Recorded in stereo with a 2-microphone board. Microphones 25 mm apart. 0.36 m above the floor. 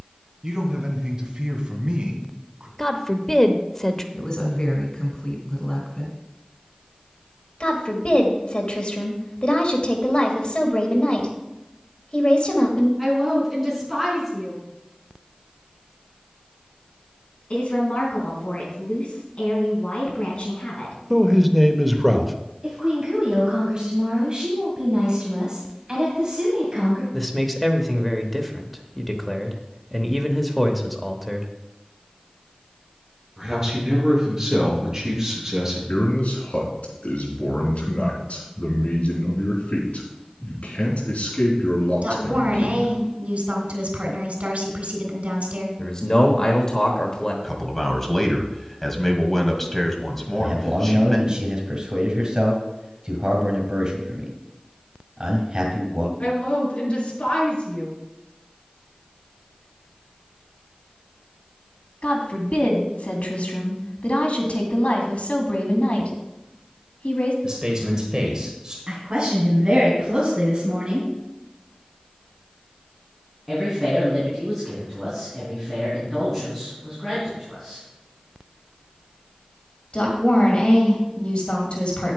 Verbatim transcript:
You don't have anything to fear from me. God forbid, said Tr- It was a very complete little outfit. God forbid, said Tristram, that I should take the life of so brave a knight. He raised him up and I loathe and despise you. It is remarkable for its loose, airy, wide-branching habit. Oh, his name is Ralph. If Queen Cooeo conquers tomorrow, she won't be nice to us. And if the Sunni conquer... This makes everything very different, he declared, and even his voice was altered. Perhaps he never himself achieved success. Irena's hut is born tonight, the maiden of your fate. You can't escape your lot. Not born, eh? Mused Soth to his partner as Darcy preceded them downstairs. There is no idle talk or play. A couple of hours later, as Mabel went upstairs once more, I have long known she has persuaded herself to harbor an aversion for me. Unhappy woman. I loathe and despise you. God forbid, said Tristram, that I should take the life of so brave a knight. He raised the spaceman's face. I questioned him very closely this morning. Every fair liberty was given to us, every fair indulgence was granted to us. Doc Warren, eh? Mused Soth to his partner.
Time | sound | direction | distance
0.4 | a man speaking | 20° right (ahead or behind) | 2.5 m
2.8 | a woman speaking | 15° left (ahead or behind) | 0.9 m
4.1 | a woman speaking | 30° left (ahead or behind) | 1.7 m
7.6 | a woman speaking | 45° left (ahead or behind) | 1.8 m
13.0 | a woman speaking | centre (ahead or behind) | 4.5 m
17.5 | a woman speaking | 55° left (ahead or behind) | 3.5 m
21.1 | a man speaking | 5° right (ahead or behind) | 0.8 m
22.6 | a woman speaking | 30° right (ahead or behind) | 2 m
27.1 | a man speaking | centre (ahead or behind) | 0.9 m
33.4 | a man speaking | 20° right (ahead or behind) | 5.5 m
35.9 | a man speaking | 65° left (ahead or behind) | 3.5 m
42.0 | a woman speaking | 65° right (ahead or behind) | 3 m
45.8 | a man speaking | 30° left (ahead or behind) | 1.2 m
47.4 | a man speaking | 10° left (ahead or behind) | 1.8 m
50.4 | a man speaking | 35° right (ahead or behind) | 2 m
56.2 | a woman speaking | 55° left (ahead or behind) | 4.5 m
62.0 | a woman speaking | 65° left (ahead or behind) | 2.5 m
67.4 | a man speaking | 30° right (ahead or behind) | 1.6 m
68.9 | a woman speaking | 25° right (ahead or behind) | 3 m
73.5 | a man speaking | 5° left (ahead or behind) | 4 m
79.9 | a woman speaking | 50° left (ahead or behind) | 2.5 m